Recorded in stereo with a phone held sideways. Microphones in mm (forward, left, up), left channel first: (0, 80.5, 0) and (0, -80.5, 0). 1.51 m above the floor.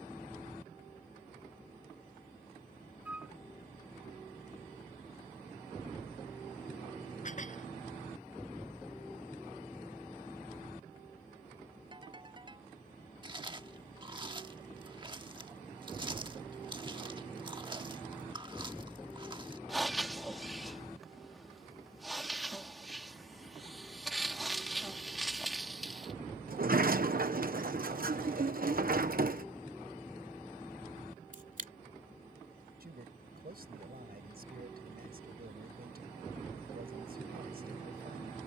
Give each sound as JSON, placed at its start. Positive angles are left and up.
{"t": 3.0, "sound": "a flute", "side_deg": -10}
{"t": 7.2, "sound": "dishes clattering", "side_deg": 50}
{"t": 11.9, "sound": "a ringtone", "side_deg": -30}
{"t": 13.2, "sound": "chewing", "side_deg": -30}
{"t": 19.7, "sound": "breathing", "side_deg": 0}
{"t": 26.5, "sound": "a sliding door", "side_deg": -65}
{"t": 31.3, "sound": "a camera shutter", "side_deg": -55}
{"t": 32.8, "sound": "a man speaking", "side_deg": -70}